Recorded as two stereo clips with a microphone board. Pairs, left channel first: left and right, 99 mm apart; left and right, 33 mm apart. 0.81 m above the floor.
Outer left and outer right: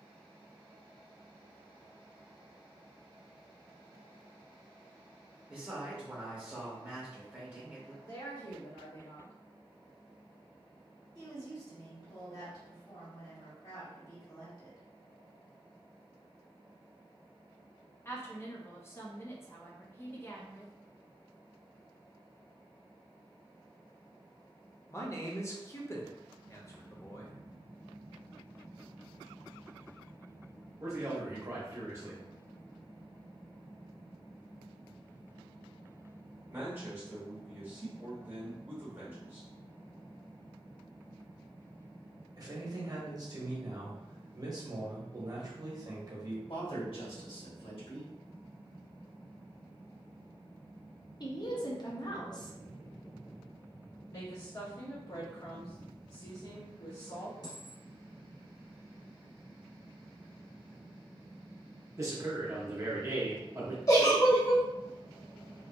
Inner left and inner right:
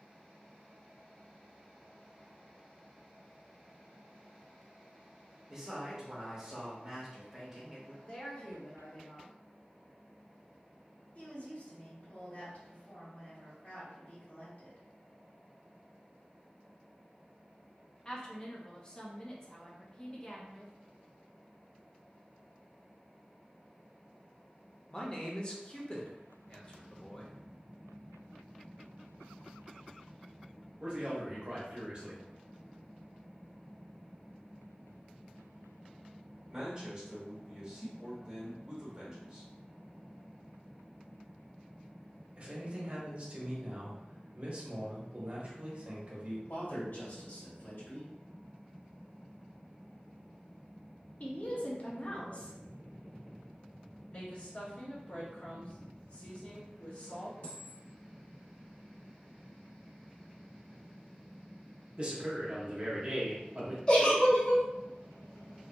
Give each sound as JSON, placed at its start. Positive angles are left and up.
{"t": 5.5, "sound": "a man speaking", "side_deg": -15, "distance_m": 0.7}
{"t": 8.0, "sound": "a woman speaking", "side_deg": 35, "distance_m": 1.7}
{"t": 11.1, "sound": "a woman speaking", "side_deg": 45, "distance_m": 2.0}
{"t": 18.1, "sound": "a woman speaking", "side_deg": 25, "distance_m": 0.7}
{"t": 24.9, "sound": "a man speaking", "side_deg": 30, "distance_m": 0.6}
{"t": 30.8, "sound": "a man speaking", "side_deg": -30, "distance_m": 1.2}
{"t": 36.5, "sound": "a man speaking", "side_deg": -20, "distance_m": 1.3}
{"t": 42.4, "sound": "a man speaking", "side_deg": -40, "distance_m": 0.9}
{"t": 46.5, "sound": "a man speaking", "side_deg": 70, "distance_m": 1.6}
{"t": 51.2, "sound": "a woman speaking", "side_deg": 45, "distance_m": 0.6}
{"t": 54.1, "sound": "a woman speaking", "side_deg": 40, "distance_m": 1.8}
{"t": 57.4, "sound": "a dropped coin", "side_deg": 45, "distance_m": 1.0}
{"t": 62.0, "sound": "a man speaking", "side_deg": -30, "distance_m": 0.9}
{"t": 63.9, "sound": "a giggle", "side_deg": 35, "distance_m": 0.7}